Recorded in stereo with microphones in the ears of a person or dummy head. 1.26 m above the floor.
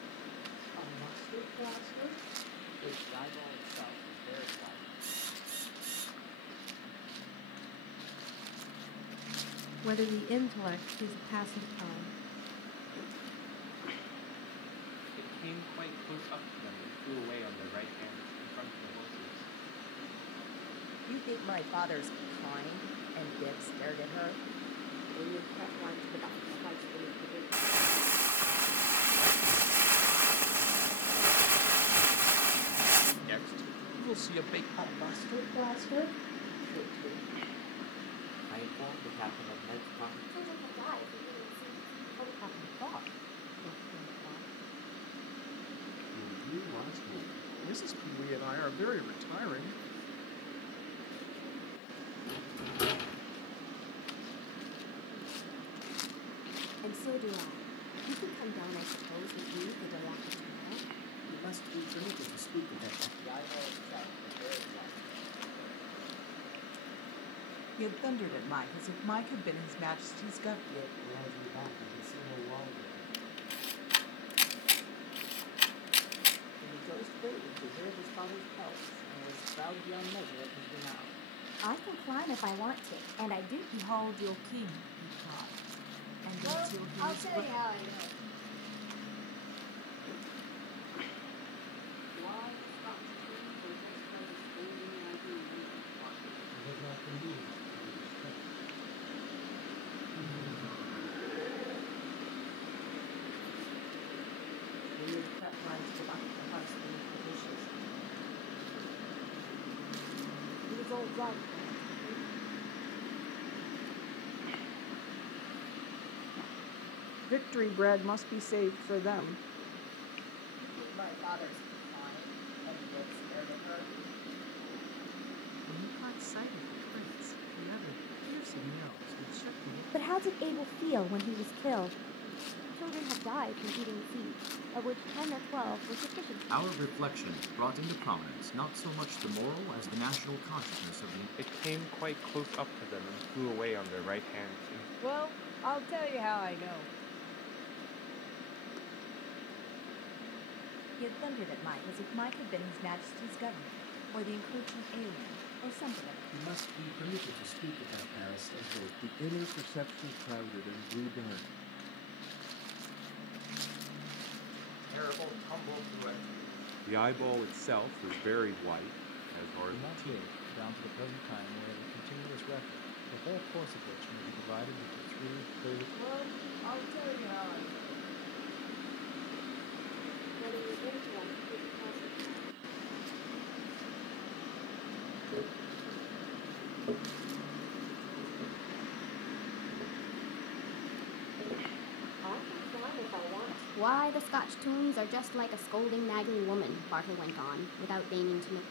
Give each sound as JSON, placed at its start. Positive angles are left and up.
{"t": 0.8, "sound": "a woman speaking", "side_deg": 80, "distance_m": 4.0}
{"t": 3.1, "sound": "a man speaking", "side_deg": 60, "distance_m": 1.6}
{"t": 5.0, "sound": "a drill", "side_deg": -35, "distance_m": 3.0}
{"t": 9.8, "sound": "a woman speaking", "side_deg": 55, "distance_m": 1.4}
{"t": 15.2, "sound": "a man speaking", "side_deg": 45, "distance_m": 1.9}
{"t": 21.1, "sound": "a woman speaking", "side_deg": 45, "distance_m": 0.8}
{"t": 25.1, "sound": "a woman speaking", "side_deg": -5, "distance_m": 2.0}
{"t": 27.5, "sound": "crumpling", "side_deg": -10, "distance_m": 0.6}
{"t": 33.2, "sound": "a man speaking", "side_deg": 65, "distance_m": 0.9}
{"t": 34.8, "sound": "a woman speaking", "side_deg": 35, "distance_m": 7.5}
{"t": 38.5, "sound": "a man speaking", "side_deg": 25, "distance_m": 3.5}
{"t": 40.3, "sound": "a woman speaking", "side_deg": 40, "distance_m": 5.5}
{"t": 42.4, "sound": "a woman speaking", "side_deg": 5, "distance_m": 1.0}
{"t": 46.1, "sound": "a man speaking", "side_deg": 65, "distance_m": 7.0}
{"t": 47.6, "sound": "a man speaking", "side_deg": 60, "distance_m": 1.5}
{"t": 52.3, "sound": "a rattle", "side_deg": 25, "distance_m": 3.0}
{"t": 56.8, "sound": "a woman speaking", "side_deg": 55, "distance_m": 1.5}
{"t": 61.3, "sound": "a man speaking", "side_deg": 60, "distance_m": 2.5}
{"t": 63.2, "sound": "a man speaking", "side_deg": 30, "distance_m": 6.0}
{"t": 67.8, "sound": "a woman speaking", "side_deg": 80, "distance_m": 1.9}
{"t": 70.7, "sound": "a man speaking", "side_deg": 60, "distance_m": 8.0}
{"t": 73.1, "sound": "a camera shutter", "side_deg": 30, "distance_m": 1.4}
{"t": 76.6, "sound": "a man speaking", "side_deg": 15, "distance_m": 2.0}
{"t": 81.6, "sound": "a woman speaking", "side_deg": 30, "distance_m": 1.8}
{"t": 83.7, "sound": "a woman speaking", "side_deg": -80, "distance_m": 0.9}
{"t": 86.4, "sound": "a woman speaking", "side_deg": -25, "distance_m": 3.0}
{"t": 92.1, "sound": "a woman speaking", "side_deg": 85, "distance_m": 6.5}
{"t": 96.5, "sound": "a man speaking", "side_deg": 30, "distance_m": 5.0}
{"t": 100.2, "sound": "laughter", "side_deg": 0, "distance_m": 0.9}
{"t": 105.0, "sound": "a woman speaking", "side_deg": 55, "distance_m": 6.0}
{"t": 110.7, "sound": "a woman speaking", "side_deg": -15, "distance_m": 1.6}
{"t": 117.3, "sound": "a woman speaking", "side_deg": 50, "distance_m": 1.0}
{"t": 120.6, "sound": "a woman speaking", "side_deg": 70, "distance_m": 7.0}
{"t": 125.7, "sound": "a woman speaking", "side_deg": -65, "distance_m": 0.7}
{"t": 129.9, "sound": "a woman speaking", "side_deg": 10, "distance_m": 0.8}
{"t": 132.8, "sound": "a woman speaking", "side_deg": -10, "distance_m": 0.6}
{"t": 136.5, "sound": "a man speaking", "side_deg": -70, "distance_m": 1.1}
{"t": 141.4, "sound": "a man speaking", "side_deg": 0, "distance_m": 0.6}
{"t": 145.0, "sound": "a woman speaking", "side_deg": 5, "distance_m": 0.7}
{"t": 151.0, "sound": "a woman speaking", "side_deg": 35, "distance_m": 1.4}
{"t": 156.3, "sound": "a man speaking", "side_deg": 85, "distance_m": 7.0}
{"t": 159.0, "sound": "a man speaking", "side_deg": 20, "distance_m": 1.2}
{"t": 164.5, "sound": "a man speaking", "side_deg": 85, "distance_m": 5.0}
{"t": 166.9, "sound": "a man speaking", "side_deg": -50, "distance_m": 0.6}
{"t": 169.7, "sound": "a man speaking", "side_deg": 75, "distance_m": 0.7}
{"t": 175.9, "sound": "a woman speaking", "side_deg": 75, "distance_m": 2.5}
{"t": 180.4, "sound": "a woman speaking", "side_deg": 25, "distance_m": 4.0}
{"t": 185.3, "sound": "tapping", "side_deg": -35, "distance_m": 1.3}
{"t": 192.2, "sound": "a woman speaking", "side_deg": -15, "distance_m": 3.5}
{"t": 193.8, "sound": "a woman speaking", "side_deg": 80, "distance_m": 1.0}